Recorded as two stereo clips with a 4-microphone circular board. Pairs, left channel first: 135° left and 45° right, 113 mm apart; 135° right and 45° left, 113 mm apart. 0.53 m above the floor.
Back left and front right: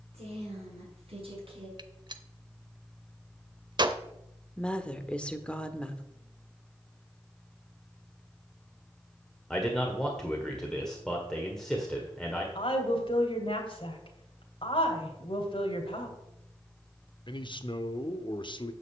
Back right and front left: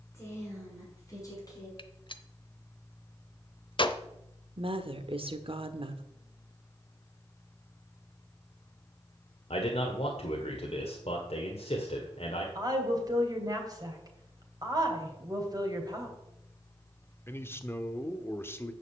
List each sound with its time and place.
0.1 s a woman speaking: 70° right, 6 m; by 1.7 s 80° right, 4.5 m
1.8 s a gunshot: 95° right, 0.8 m
4.6 s a woman speaking: 55° left, 1.1 m
9.5 s a man speaking: 140° right, 1.5 m
12.6 s a woman speaking: 100° left, 2.5 m
17.3 s a man speaking: 160° left, 1.0 m